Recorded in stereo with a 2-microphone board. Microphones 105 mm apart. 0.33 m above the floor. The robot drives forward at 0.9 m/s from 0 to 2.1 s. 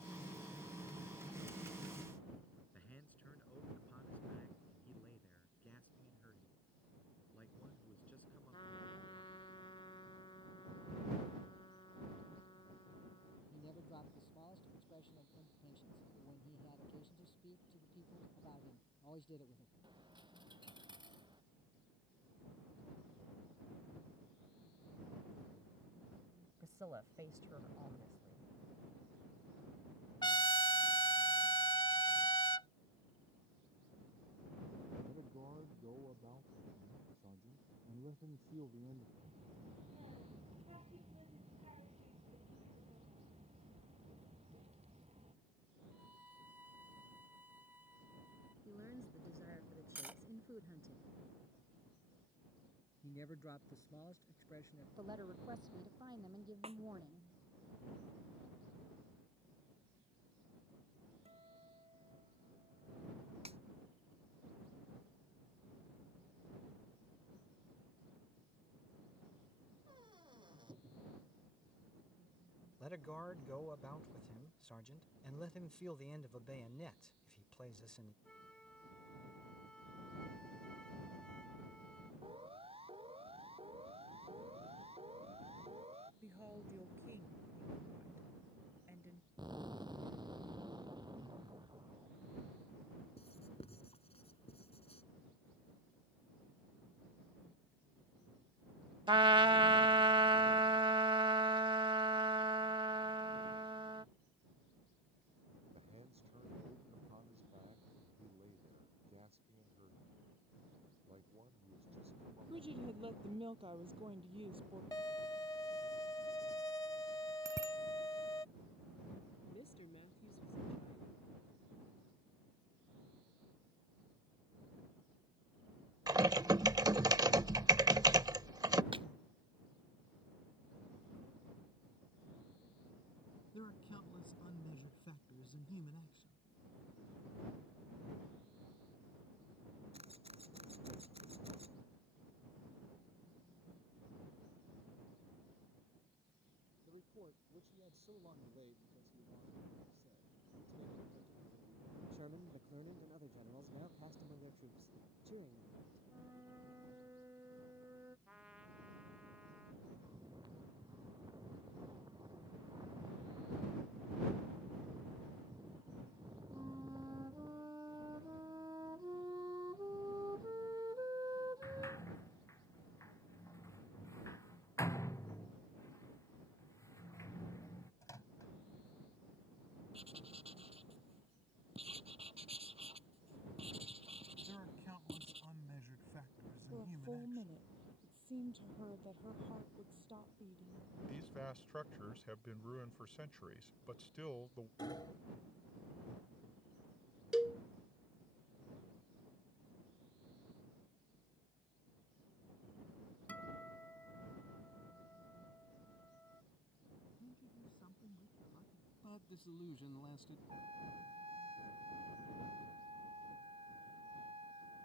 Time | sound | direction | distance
2.7 | a man speaking | 15° left (ahead or behind) | ?
8.5 | a trumpet | 55° left (ahead or behind) | ?
13.5 | a man speaking | 50° left (ahead or behind) | ?
19.8 | a dropped coin | 45° right (ahead or behind) | ?
26.6 | a woman speaking | 35° right (ahead or behind) | ?
30.2 | a trumpet | 55° left (ahead or behind) | ?
35.0 | a man speaking | 85° right | ?
39.2 | a child speaking | 80° right | ?
45.9 | a violin | 15° right (ahead or behind) | ?
48.6 | a woman speaking | 25° right (ahead or behind) | ?
50.0 | cutlery clinking | 15° right (ahead or behind) | ?
53.0 | a man speaking | 30° left (ahead or behind) | ?
55.0 | a woman speaking | 40° right (ahead or behind) | ?
56.6 | a snare drum | 75° right (ahead or behind) | ?
61.2 | a guitar | 75° right (ahead or behind) | ?
63.5 | a snare drum | 75° right (ahead or behind) | ?
69.9 | a squeak | 50° right (ahead or behind) | ?
72.8 | a man speaking | 10° left (ahead or behind) | ?
78.2 | a flute | 10° left (ahead or behind) | ?
82.2 | a siren | 65° right (ahead or behind) | ?
86.2 | a woman speaking | 25° right (ahead or behind) | ?
89.4 | an explosion | 45° right (ahead or behind) | ?
93.2 | writing | 75° left (ahead or behind) | ?
99.1 | a trumpet | 50° right (ahead or behind) | ?
105.7 | a man speaking | 75° right (ahead or behind) | ?
112.5 | a woman speaking | 60° right (ahead or behind) | ?
114.9 | a violin | 35° left (ahead or behind) | ?
117.5 | a bicycle bell | 35° right (ahead or behind) | ?
119.5 | a woman speaking | 70° left (ahead or behind) | ?
126.1 | typing on a keyboard | 35° right (ahead or behind) | ?
128.9 | breaking glass | 55° right (ahead or behind) | ?
133.5 | a man speaking | 55° left (ahead or behind) | ?
139.9 | a camera shutter | 75° right (ahead or behind) | ?
146.8 | a man speaking | 85° right | ?
152.1 | a man speaking | 70° right (ahead or behind) | ?
156.1 | a flute | 30° right (ahead or behind) | ?
158.3 | a trumpet | 10° right (ahead or behind) | ?
159.8 | snoring | 40° right (ahead or behind) | ?
166.5 | a flute | 35° right (ahead or behind) | ?
171.6 | a sliding door | 30° left (ahead or behind) | ?
178.0 | a microwave | 30° left (ahead or behind) | ?
179.9 | writing | 70° right (ahead or behind) | ?
184.5 | a man speaking | 25° right (ahead or behind) | ?
186.7 | a woman speaking | 55° right (ahead or behind) | ?
191.1 | a man speaking | 5° left (ahead or behind) | ?
194.8 | hammering | 45° left (ahead or behind) | ?
197.3 | a cowbell | 5° right (ahead or behind) | ?
203.3 | a guitar | 15° left (ahead or behind) | ?
207.2 | a woman speaking | 50° left (ahead or behind) | ?
209.0 | a man speaking | 60° left (ahead or behind) | ?
210.5 | a trumpet | 70° right (ahead or behind) | ?